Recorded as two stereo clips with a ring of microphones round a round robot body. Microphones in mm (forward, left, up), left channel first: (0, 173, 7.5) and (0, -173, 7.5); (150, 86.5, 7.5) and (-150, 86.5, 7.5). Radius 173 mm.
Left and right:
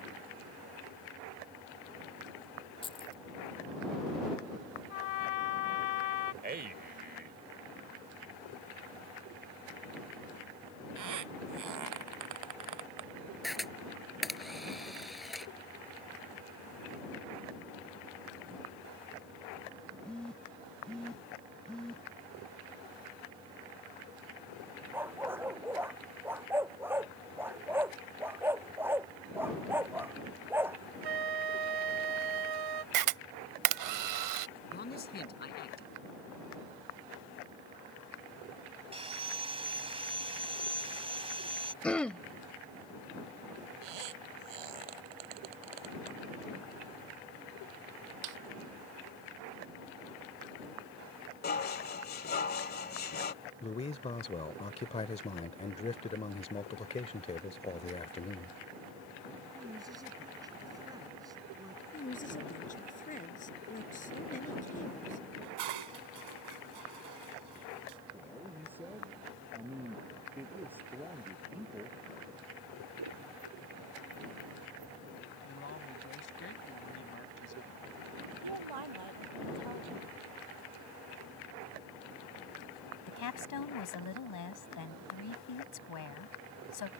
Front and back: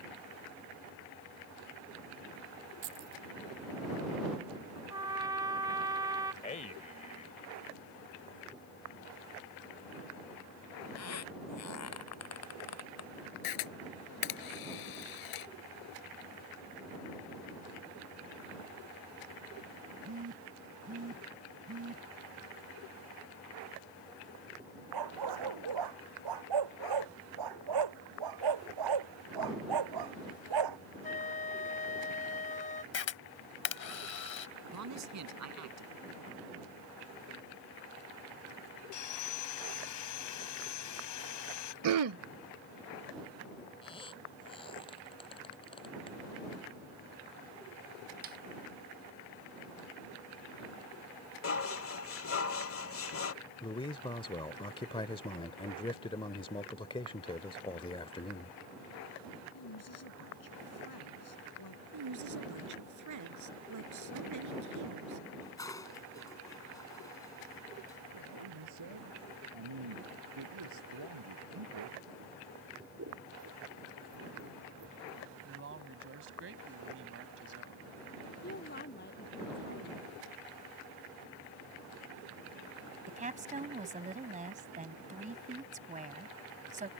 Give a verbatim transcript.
Hey. On this hint, I acted. Louise Boswell occupied his mind and drifted among his multiplication tables all the afternoon. Uses a bunch of threads, like so many cables. He said, I mean, it was splendid people. You're always dressed greatly when you mark this up. No limelight with intelligence. The capstone was a little less than three feet square, so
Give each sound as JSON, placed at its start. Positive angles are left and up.
{"t": 2.8, "sound": "keys jangling", "azimuth_deg": 165}
{"t": 4.9, "sound": "a trumpet", "azimuth_deg": 100}
{"t": 6.4, "sound": "a man speaking", "azimuth_deg": -50}
{"t": 10.9, "sound": "a squeak", "azimuth_deg": -50}
{"t": 13.4, "sound": "a camera shutter", "azimuth_deg": 0}
{"t": 20.1, "sound": "a phone buzzing", "azimuth_deg": 175}
{"t": 24.9, "sound": "a dog barking", "azimuth_deg": -175}
{"t": 31.0, "sound": "a flute", "azimuth_deg": -70}
{"t": 32.9, "sound": "a camera shutter", "azimuth_deg": -55}
{"t": 34.6, "sound": "a man speaking", "azimuth_deg": 150}
{"t": 38.9, "sound": "sawing", "azimuth_deg": -20}
{"t": 41.8, "sound": "throat clearing", "azimuth_deg": 175}
{"t": 43.8, "sound": "a squeak", "azimuth_deg": -75}
{"t": 48.2, "sound": "a snare drum", "azimuth_deg": -115}
{"t": 51.4, "sound": "dishes clattering", "azimuth_deg": 30}
{"t": 53.6, "sound": "a man speaking", "azimuth_deg": 45}
{"t": 59.5, "sound": "a woman speaking", "azimuth_deg": -10}
{"t": 61.9, "sound": "a woman speaking", "azimuth_deg": 160}
{"t": 65.4, "sound": "dishes clattering", "azimuth_deg": -80}
{"t": 68.1, "sound": "a man speaking", "azimuth_deg": -175}
{"t": 73.0, "sound": "scissors", "azimuth_deg": -120}
{"t": 75.4, "sound": "a man speaking", "azimuth_deg": 140}
{"t": 78.2, "sound": "a woman speaking", "azimuth_deg": -65}
{"t": 83.1, "sound": "a woman speaking", "azimuth_deg": 120}